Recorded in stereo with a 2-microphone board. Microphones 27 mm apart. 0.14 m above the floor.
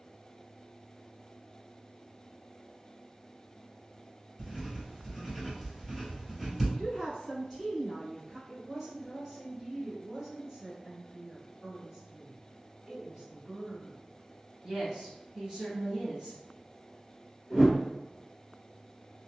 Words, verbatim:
We did have seventeen audio co it wasn't us indeed, it wasn't said N P R earnestly. It was the bird. Yes, he certainly is.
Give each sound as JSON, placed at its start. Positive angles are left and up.
{"t": 4.4, "sound": "writing", "side_deg": -10, "distance_m": 1.6}
{"t": 6.8, "sound": "a woman speaking", "side_deg": -15, "distance_m": 1.4}
{"t": 8.5, "sound": "a woman speaking", "side_deg": -20, "distance_m": 1.1}
{"t": 14.6, "sound": "a woman speaking", "side_deg": -30, "distance_m": 2.0}
{"t": 17.5, "sound": "a whoosh", "side_deg": -25, "distance_m": 1.6}